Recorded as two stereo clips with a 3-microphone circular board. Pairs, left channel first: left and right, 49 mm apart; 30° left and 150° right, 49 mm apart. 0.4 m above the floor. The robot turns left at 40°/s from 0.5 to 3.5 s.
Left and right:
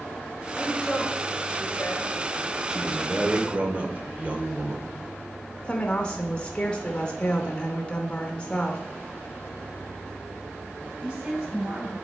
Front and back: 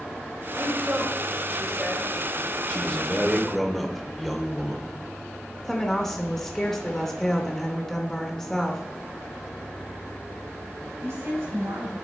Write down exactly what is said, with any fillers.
She was a very grown-up young woman. Clement Austin was scarcely less pale than Henry Dunbar himself. He stands more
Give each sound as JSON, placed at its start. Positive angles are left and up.
{"t": 0.6, "sound": "a woman speaking", "azimuth_deg": 170, "distance_m": 1.6}
{"t": 2.7, "sound": "a man speaking", "azimuth_deg": -25, "distance_m": 1.1}
{"t": 5.6, "sound": "a woman speaking", "azimuth_deg": 100, "distance_m": 0.8}
{"t": 11.0, "sound": "a woman speaking", "azimuth_deg": -150, "distance_m": 3.5}